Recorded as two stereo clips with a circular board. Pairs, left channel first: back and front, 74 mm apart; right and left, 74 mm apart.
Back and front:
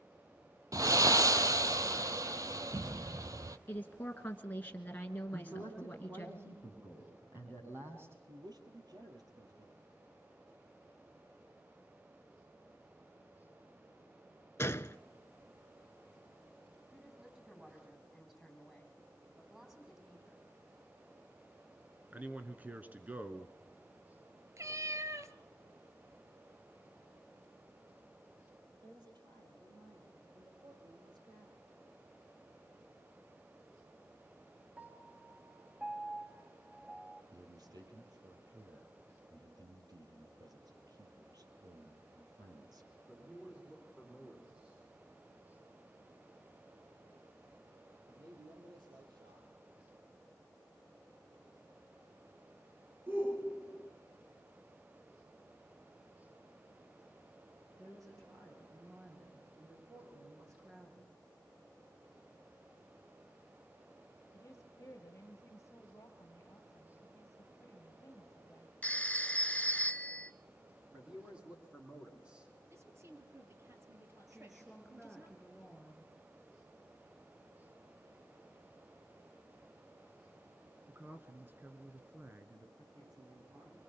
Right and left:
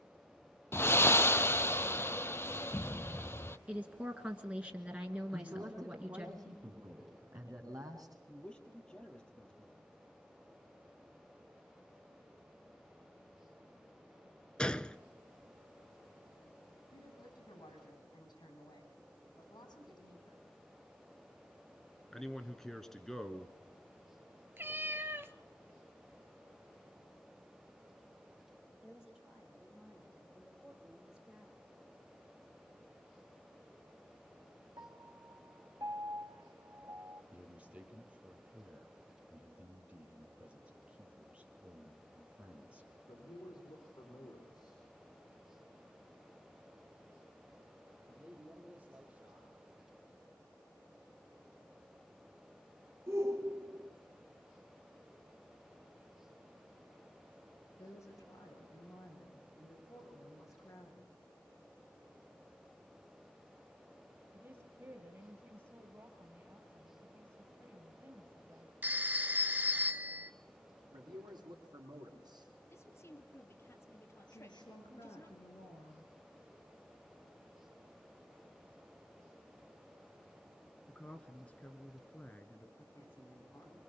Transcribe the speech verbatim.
It is poor consolation that I know myself for what you judge. And at last, you wish to be generous to those people. Anyone who cares to go There was a trial in London, and the courtroom was crowded. It is clear that anything so rough on the outside could be so pretty within, said Red. Reviewers look for motives. This would seem to prove that cats can be taught tricks. She shrunk back to the lawn. The coffin was covered with a flag and a picture of the party.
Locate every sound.
0.7 s breathing: 35° right, 0.6 m
3.7 s a woman speaking: 140° left, 1.3 m
5.3 s a man speaking: 55° left, 6.5 m
8.3 s a man speaking: 15° right, 2.5 m
14.6 s a gunshot: 160° right, 0.6 m
16.9 s a woman speaking: 80° right, 7 m
22.1 s a man speaking: 15° right, 1.1 m
24.6 s a cat meowing: 35° left, 0.8 m
28.8 s a woman speaking: 5° left, 3.5 m
34.8 s a piano: 70° left, 0.6 m
37.3 s a man speaking: 15° left, 3 m
43.1 s a man speaking: 75° right, 5 m
48.1 s a man speaking: 20° left, 3.5 m
53.1 s a shout: 55° left, 1.8 m
57.8 s a woman speaking: 45° right, 8 m
64.3 s a woman speaking: 135° left, 3 m
68.8 s a phone ringing: 125° left, 0.8 m
70.9 s a man speaking: 75° left, 4.5 m
72.7 s a woman speaking: 45° right, 2 m
74.3 s a woman speaking: 85° right, 6.5 m
80.9 s a woman speaking: 35° right, 1.6 m
82.8 s a man speaking: 30° right, 8.5 m